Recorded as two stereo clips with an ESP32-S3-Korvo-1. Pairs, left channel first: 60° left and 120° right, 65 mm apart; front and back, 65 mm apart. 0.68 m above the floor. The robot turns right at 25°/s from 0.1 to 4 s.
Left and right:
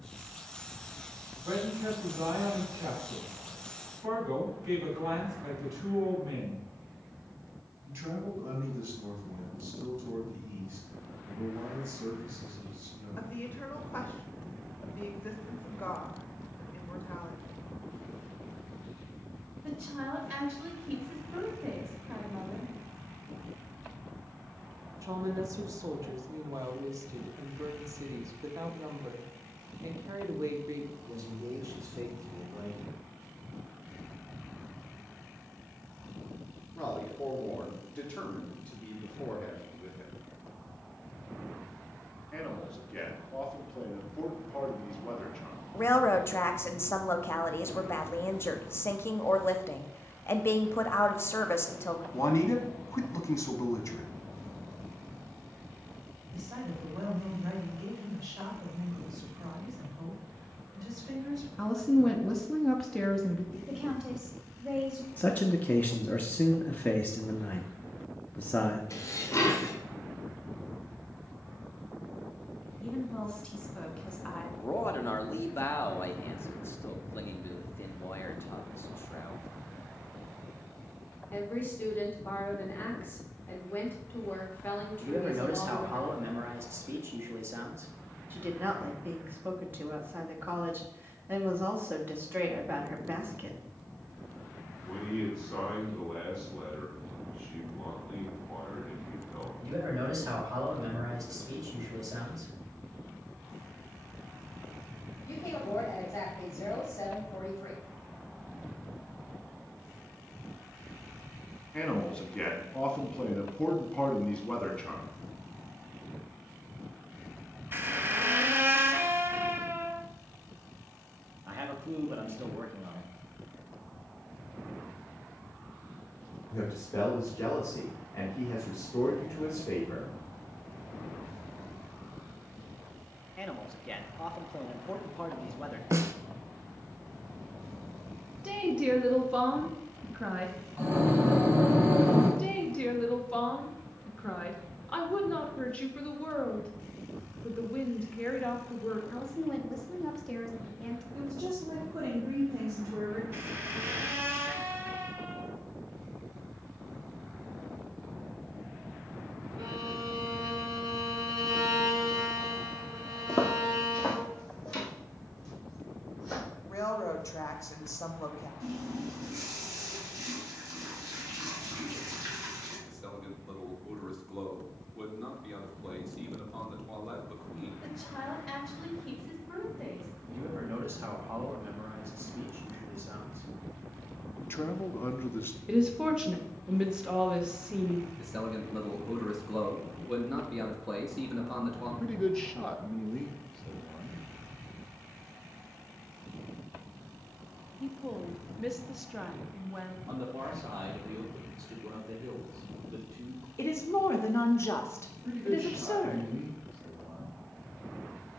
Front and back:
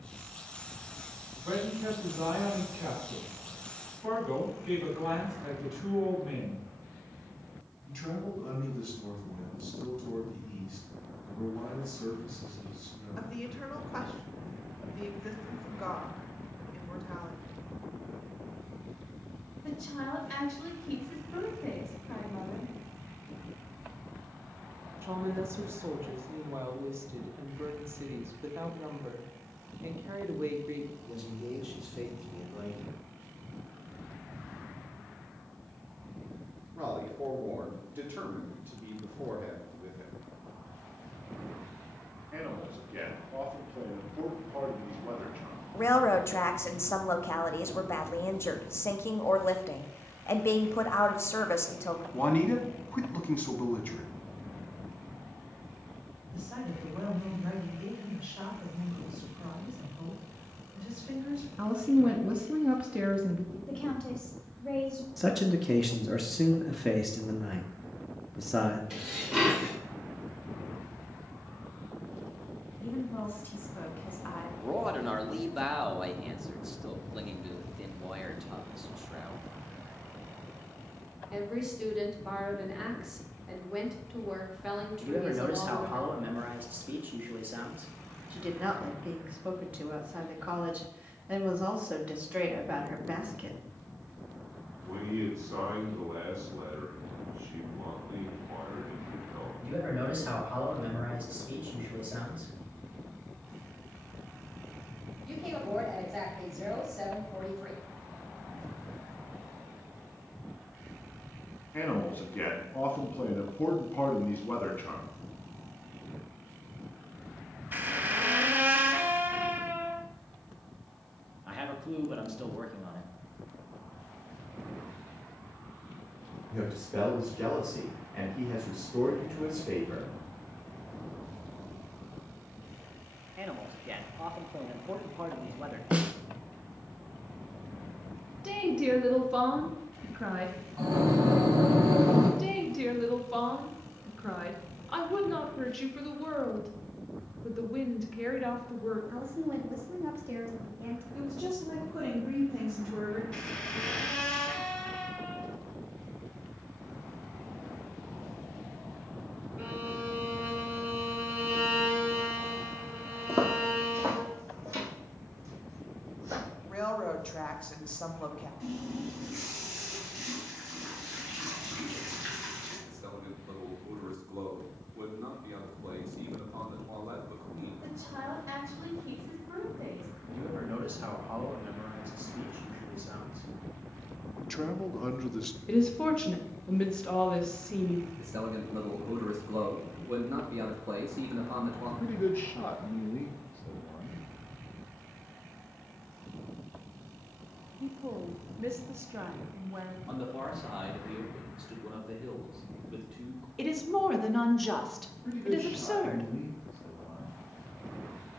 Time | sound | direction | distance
1.4 | a man speaking | 160° right | 3.5 m
7.8 | a man speaking | 80° right | 3.5 m
13.2 | a woman speaking | 75° left | 1.1 m
19.6 | a woman speaking | 75° right | 1.7 m
25.0 | a woman speaking | 135° right | 0.9 m
31.0 | a man speaking | 100° right | 2.5 m
36.8 | a man speaking | 125° left | 1.7 m
42.3 | a man speaking | 130° left | 1.3 m
45.7 | a woman speaking | 30° left | 0.7 m
52.1 | a man speaking | 55° left | 1.0 m
56.3 | a woman speaking | 105° right | 3.5 m
61.6 | a woman speaking | 140° left | 0.8 m
63.7 | a woman speaking | 55° right | 1.0 m
65.2 | a man speaking | 95° left | 0.6 m
68.9 | dishes clattering | 100° left | 1.4 m
72.8 | a woman speaking | 5° left | 1.2 m
74.6 | a man speaking | 100° left | 0.7 m
81.3 | a woman speaking | 100° left | 1.1 m
85.0 | a man speaking | 135° right | 1.2 m
88.3 | a woman speaking | 135° right | 1.1 m
94.8 | a man speaking | 140° left | 1.7 m
99.6 | a man speaking | 115° right | 3.5 m
105.2 | a woman speaking | 90° left | 1.6 m
111.7 | a man speaking | 5° left | 1.2 m
117.7 | a squeak | 145° right | 0.5 m
121.5 | a man speaking | 105° right | 1.0 m
126.5 | a man speaking | 105° left | 1.3 m
133.4 | a man speaking | 130° left | 0.7 m
135.9 | a snare drum | 115° right | 0.5 m
138.4 | a woman speaking | 145° right | 0.8 m
140.8 | breathing | straight behind | 1.7 m
142.4 | a woman speaking | 80° left | 1.0 m
149.1 | a woman speaking | 140° left | 1.3 m
151.1 | a woman speaking | 100° right | 2 m
153.3 | a squeak | 70° right | 0.9 m
159.6 | a violin | 115° right | 3.5 m
163.3 | footsteps | 120° left | 1.3 m
166.6 | a woman speaking | 70° left | 0.9 m
168.6 | a running tap | 90° right | 3 m
172.9 | a man speaking | 155° left | 1.5 m
177.8 | a woman speaking | 145° left | 2.5 m
180.3 | a man speaking | 135° right | 1.5 m
184.4 | a man speaking | 80° left | 0.6 m
185.7 | a woman speaking | 55° right | 0.9 m
188.2 | a man speaking | 150° left | 0.9 m
192.0 | a man speaking | 15° right | 0.6 m
197.8 | a woman speaking | 155° left | 0.8 m
200.1 | a man speaking | 105° right | 1.9 m
203.6 | a woman speaking | 90° left | 0.8 m
205.2 | a man speaking | 80° right | 3 m